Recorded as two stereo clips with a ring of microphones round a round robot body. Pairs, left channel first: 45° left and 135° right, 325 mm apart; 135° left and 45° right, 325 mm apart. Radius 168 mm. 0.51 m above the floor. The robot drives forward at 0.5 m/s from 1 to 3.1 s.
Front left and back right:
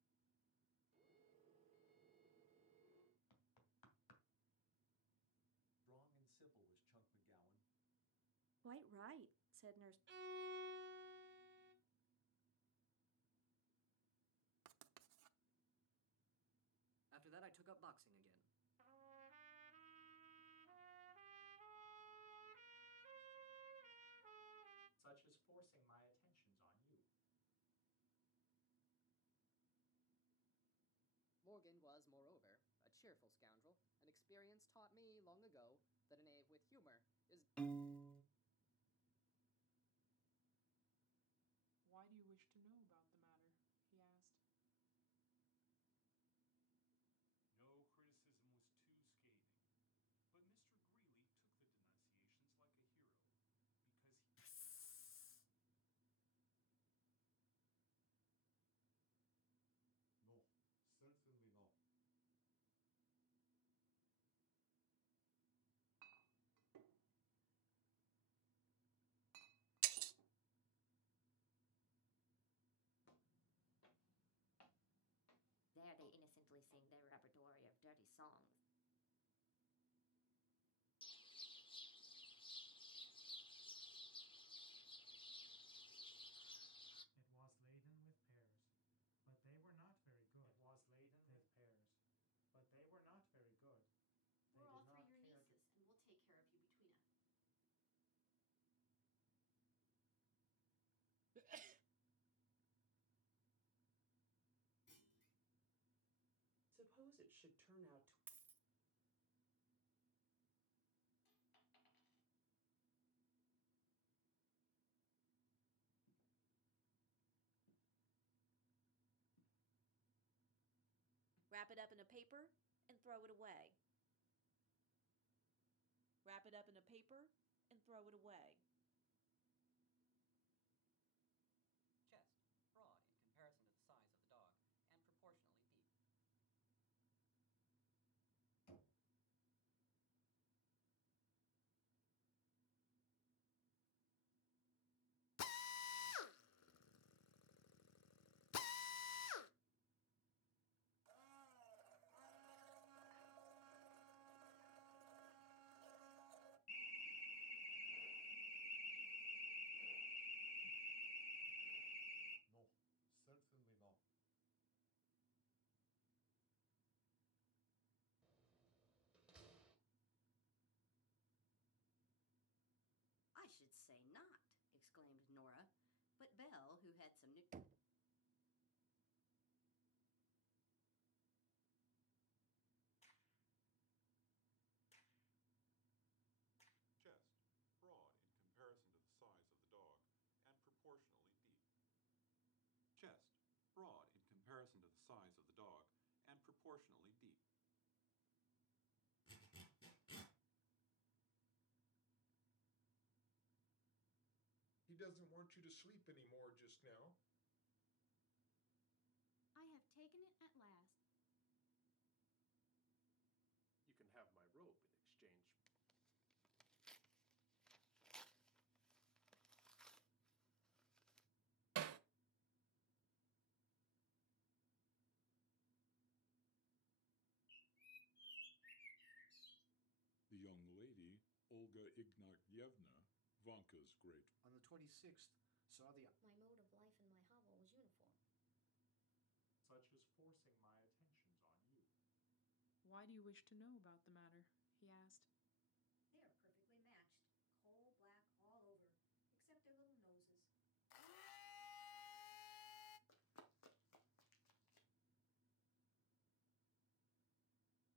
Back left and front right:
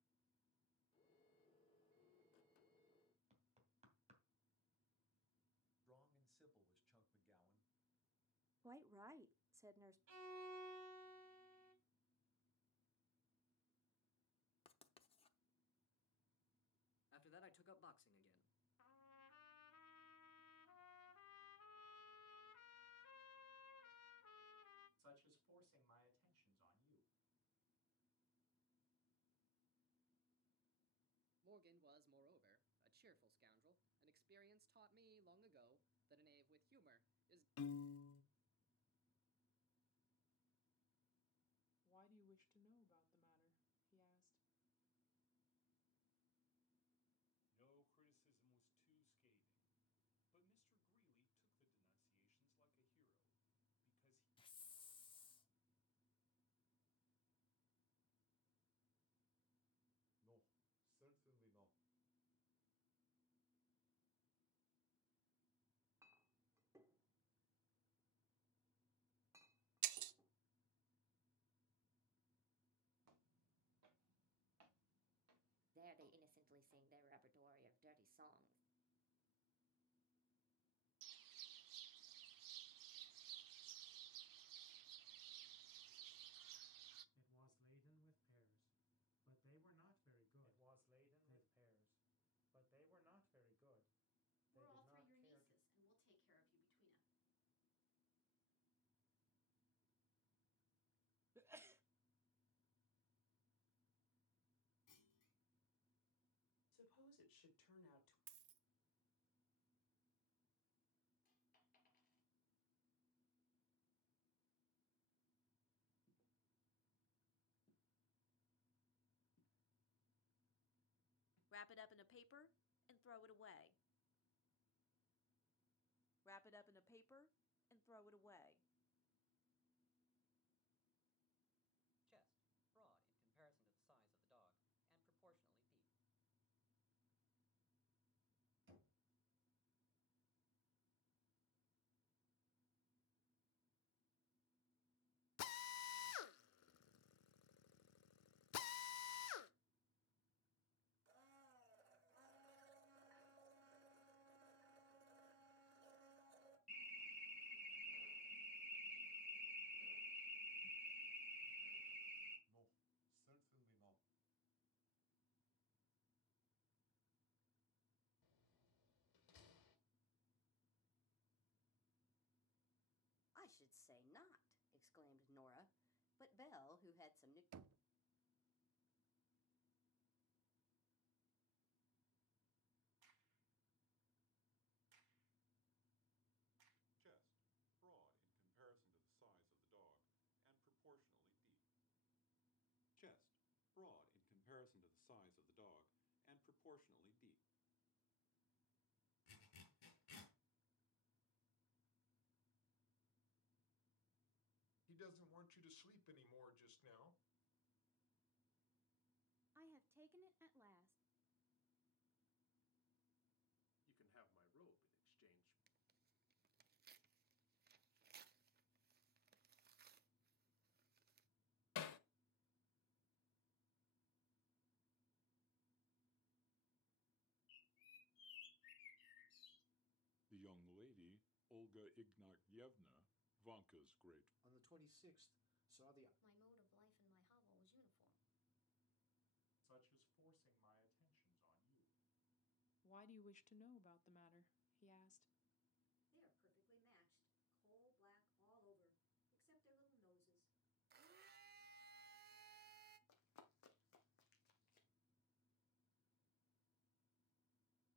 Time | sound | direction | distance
3.3 | knocking | 25° left | 2.5 m
5.9 | a man speaking | 45° left | 2.5 m
8.6 | a woman speaking | 120° right | 1.0 m
10.1 | a violin | 80° right | 2 m
14.7 | writing | 155° right | 0.8 m
17.1 | a man speaking | straight behind | 1.3 m
18.8 | a trumpet | 160° left | 1.4 m
25.0 | a man speaking | straight ahead | 5.5 m
31.4 | a man speaking | 25° right | 0.7 m
37.6 | a piano | 130° left | 0.7 m
41.9 | a woman speaking | 150° right | 1.3 m
47.5 | a man speaking | 65° left | 2.5 m
54.4 | a hiss | 70° left | 1.0 m
60.2 | a man speaking | 40° left | 2.5 m
66.0 | a clink | 125° right | 0.9 m
69.8 | breaking glass | 85° right | 0.7 m
73.0 | footsteps | 15° right | 1.9 m
75.8 | a woman speaking | 10° left | 1.1 m
81.0 | a bird | 30° right | 0.8 m
87.2 | a man speaking | 55° left | 6.5 m
90.4 | a man speaking | 40° left | 2 m
94.5 | a woman speaking | 80° left | 5 m
101.3 | a sneeze | 120° right | 0.8 m
104.9 | a clunk | 105° left | 4.5 m
106.7 | a woman speaking | 140° left | 2 m
108.3 | a dropped coin | 50° right | 1.3 m
111.2 | a dropped coin | 70° left | 3.5 m
116.1 | footsteps | 50° left | 5.5 m
121.5 | a woman speaking | 170° left | 1.0 m
126.2 | a woman speaking | 160° right | 0.9 m
132.1 | a man speaking | 135° right | 1.9 m
138.7 | knocking | 10° left | 4.5 m
145.4 | a drill | 90° left | 0.7 m
151.1 | a blender | 105° right | 1.7 m
156.7 | an alarm | 45° left | 6.5 m
162.5 | a man speaking | 30° right | 2.5 m
168.2 | a door slam | 140° left | 2.5 m
173.3 | a woman speaking | 60° left | 1.2 m
177.5 | knocking | 75° right | 0.6 m
183.0 | a crack | 25° right | 2 m
187.0 | a man speaking | 95° right | 1.9 m
193.0 | a man speaking | 165° right | 1.5 m
199.3 | a zipper | 120° left | 4.5 m
204.9 | a man speaking | 105° left | 2 m
209.6 | a woman speaking | 35° left | 1.2 m
213.9 | a man speaking | 135° left | 1.5 m
215.7 | tearing paper | 40° right | 0.6 m
221.8 | hammering | straight behind | 1.0 m
227.5 | a bird | 105° left | 2.5 m
230.3 | a man speaking | 40° left | 0.8 m
234.4 | a man speaking | 120° right | 1.5 m
236.2 | a woman speaking | 160° left | 2.0 m
239.6 | a man speaking | 85° left | 3.5 m
242.8 | a woman speaking | 75° left | 0.9 m
246.1 | a woman speaking | 55° left | 6.5 m
250.9 | a blender | 20° left | 0.7 m
253.1 | running footsteps | 100° left | 1.7 m